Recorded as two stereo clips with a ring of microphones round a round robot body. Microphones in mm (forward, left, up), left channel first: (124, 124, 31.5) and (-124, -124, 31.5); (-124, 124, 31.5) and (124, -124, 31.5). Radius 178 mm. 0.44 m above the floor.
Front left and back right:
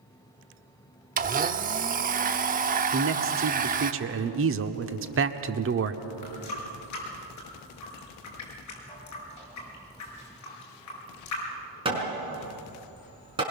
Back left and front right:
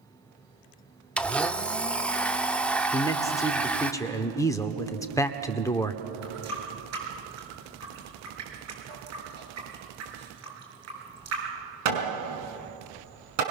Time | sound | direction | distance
1.2 | a blender | 145° right | 0.9 m
2.9 | a man speaking | 150° right | 1.1 m
6.2 | a running tap | straight ahead | 5.5 m
11.8 | hammering | 60° right | 5 m